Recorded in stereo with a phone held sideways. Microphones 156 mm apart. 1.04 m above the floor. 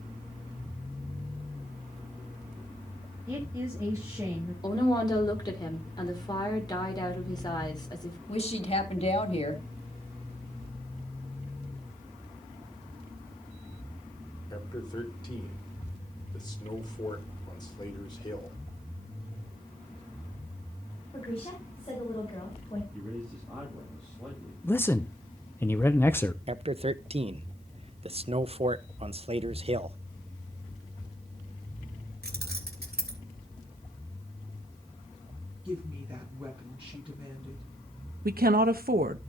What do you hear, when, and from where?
3.3 s a woman speaking: 15° right (ahead or behind), 9 m
4.6 s a woman speaking: 25° left (ahead or behind), 3.5 m
8.3 s a woman speaking: 40° left (ahead or behind), 2.0 m
14.5 s a man speaking: 30° left (ahead or behind), 3.5 m
21.1 s a woman speaking: 35° left (ahead or behind), 4 m
22.9 s a man speaking: 5° left (ahead or behind), 7 m
24.6 s a man speaking: 15° left (ahead or behind), 0.7 m
26.5 s a man speaking: 40° right (ahead or behind), 0.6 m
32.2 s keys jangling: 85° right, 2 m
35.6 s a woman speaking: 10° right (ahead or behind), 7.5 m
38.2 s a woman speaking: 75° right (ahead or behind), 0.7 m